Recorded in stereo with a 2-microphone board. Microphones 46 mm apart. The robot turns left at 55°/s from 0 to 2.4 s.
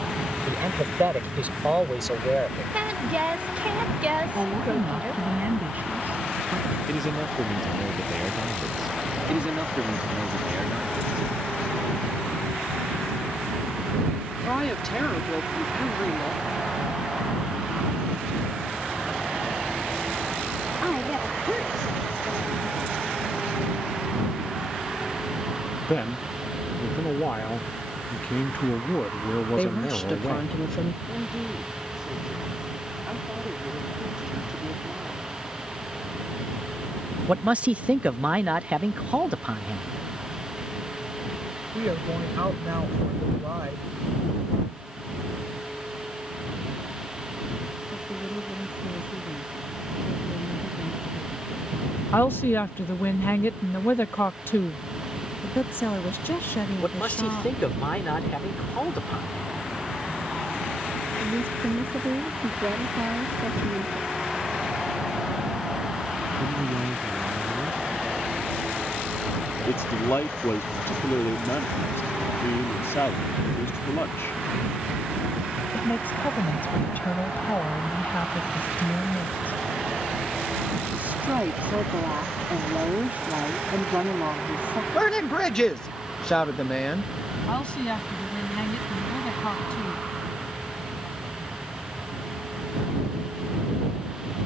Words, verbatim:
The empathetic is always aware of it. Can't guess, can't guess. Or enough to be ambitious. It is enough for me to know that they are diverse. It is enough for me to know that they are diverse. A cry of terror broke from every log. I never heard of such a storm. Then, within a while, we came to a wood where was they a narrow way. Upon him from... Indeed, said John. I thought it would encourage him to be a flower. What must he think of my not having called upon him? We are going out now for a little ride. I'll see after the wind, hang it, and the weathercock too. The bookseller was just shutting What must shop. he think of my not having called upon him? At least permissibly, he gratified special interest. Its delight was particularly manifest in Sally introduced for lunch. It makes covenants with eternal power on behalf of his dear mate. Stripes are black and yellowish white and run along his side. Burning bridges! Shouted the man. I'll see after the wind, hang it, and the weathercock too.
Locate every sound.
0.5 s a man speaking: 90° right; by 2.6 s 165° left
2.7 s a woman speaking: 35° right (ahead or behind)
4.3 s a woman speaking: 35° right (ahead or behind)
6.9 s a man speaking: centre (ahead or behind)
9.3 s a man speaking: 30° right (ahead or behind)
14.4 s a woman speaking: 10° left (ahead or behind)
20.8 s a woman speaking: centre (ahead or behind)
25.8 s a man speaking: 35° left (ahead or behind)
29.6 s a woman speaking: 10° left (ahead or behind)
31.1 s a woman speaking: 15° right (ahead or behind)
37.3 s a man speaking: 30° right (ahead or behind)
41.7 s a woman speaking: 80° right
47.9 s a woman speaking: 50° left (ahead or behind)
52.1 s a woman speaking: 50° left (ahead or behind)
55.4 s a woman speaking: 50° left (ahead or behind)
56.8 s a man speaking: 30° left (ahead or behind)
61.2 s a woman speaking: 55° right (ahead or behind)
66.4 s a man speaking: 10° right (ahead or behind)
69.7 s a man speaking: 65° left (ahead or behind)
75.7 s a woman speaking: 40° left (ahead or behind)
80.9 s a woman speaking: 40° right (ahead or behind)
84.9 s a man speaking: 10° left (ahead or behind)
87.5 s a woman speaking: 30° left (ahead or behind)